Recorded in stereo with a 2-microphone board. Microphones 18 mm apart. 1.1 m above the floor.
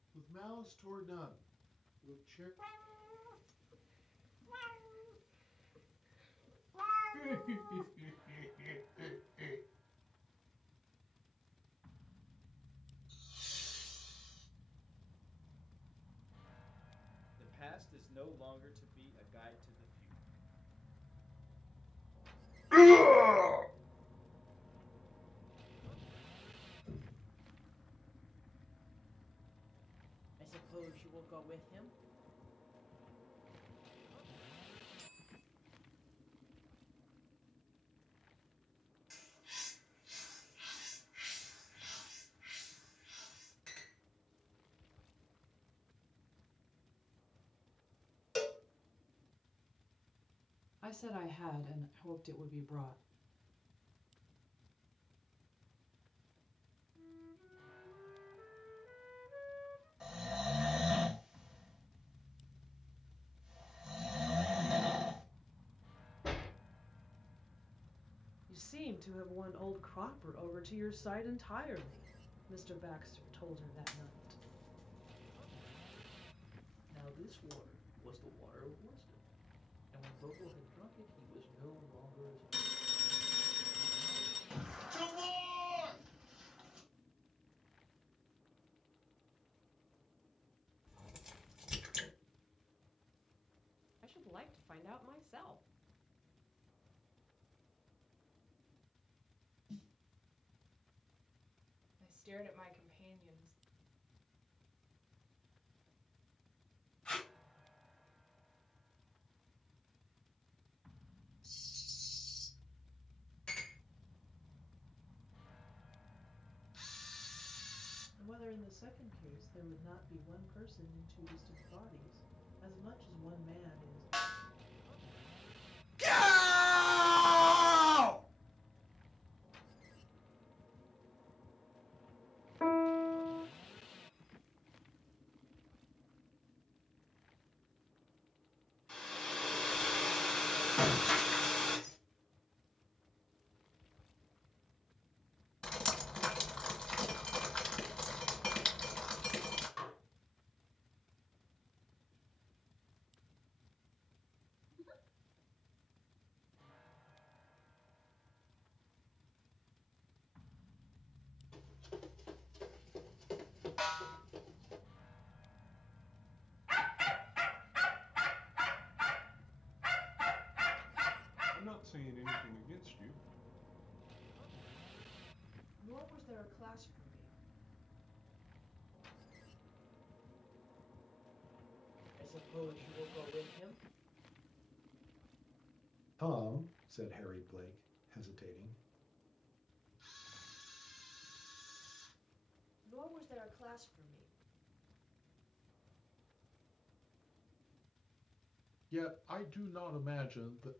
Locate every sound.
0.1 s a man speaking: 45° left (ahead or behind), 1.0 m; by 2.5 s 10° right (ahead or behind), 1.3 m
2.6 s a cat meowing: 40° right (ahead or behind), 0.5 m
7.1 s laughter: 70° left (ahead or behind), 1.4 m
13.1 s laughter: 70° left (ahead or behind), 1.2 m
17.4 s a man speaking: 45° right (ahead or behind), 0.6 m
22.7 s a scream: 20° right (ahead or behind), 0.6 m
25.8 s a thud: 15° right (ahead or behind), 1.3 m
30.4 s a woman speaking: 5° left (ahead or behind), 0.8 m
35.0 s a bell: 10° right (ahead or behind), 1.3 m
39.1 s a bird: 5° right (ahead or behind), 1.5 m
43.7 s a clink: 50° left (ahead or behind), 0.8 m
48.4 s a cowbell: 5° left (ahead or behind), 0.6 m
50.8 s a woman speaking: 60° left (ahead or behind), 0.7 m
57.0 s a flute: 40° right (ahead or behind), 0.7 m
60.0 s snoring: 35° right (ahead or behind), 0.8 m
66.2 s a door slam: 5° left (ahead or behind), 0.9 m
68.5 s a woman speaking: 40° left (ahead or behind), 0.5 m
73.9 s a pop: 30° left (ahead or behind), 0.6 m
76.9 s a man speaking: 35° left (ahead or behind), 0.7 m
82.5 s a phone ringing: 10° right (ahead or behind), 1.3 m
84.5 s a shout: 60° right (ahead or behind), 1.3 m
90.9 s a crack: 45° right (ahead or behind), 1.0 m
94.0 s a woman speaking: 40° right (ahead or behind), 0.5 m
99.7 s a snare drum: 30° right (ahead or behind), 0.5 m
102.0 s a woman speaking: 75° right (ahead or behind), 0.8 m
107.0 s tape being pulled: 70° left (ahead or behind), 1.3 m
111.4 s a rattle: 30° left (ahead or behind), 1.1 m
113.5 s a clink: 50° left (ahead or behind), 0.8 m
116.7 s a camera shutter: 25° left (ahead or behind), 0.6 m
118.2 s a woman speaking: 40° left (ahead or behind), 0.8 m
124.1 s a snare drum: 10° right (ahead or behind), 0.5 m
126.0 s a scream: centre (ahead or behind), 0.5 m
132.6 s a piano: 35° left (ahead or behind), 0.6 m
138.9 s a hair dryer: 65° left (ahead or behind), 1.5 m
140.8 s breaking glass: 30° left (ahead or behind), 0.7 m
145.6 s dripping: 55° left (ahead or behind), 1.5 m
149.8 s dishes clattering: 5° right (ahead or behind), 1.0 m
154.7 s a giggle: 50° right (ahead or behind), 1.4 m
161.5 s running footsteps: 45° left (ahead or behind), 1.6 m; by 164.8 s centre (ahead or behind), 1.3 m
163.8 s a snare drum: 5° right (ahead or behind), 1.5 m
166.7 s a dog barking: 25° right (ahead or behind), 0.6 m
171.6 s a man speaking: 55° left (ahead or behind), 0.6 m
175.8 s a woman speaking: 10° left (ahead or behind), 1.2 m
182.2 s a woman speaking: 30° left (ahead or behind), 1.0 m
186.2 s a man speaking: 20° left (ahead or behind), 0.7 m
190.0 s a camera shutter: centre (ahead or behind), 0.9 m
192.8 s a woman speaking: 15° right (ahead or behind), 1.2 m
198.9 s a man speaking: 65° left (ahead or behind), 0.5 m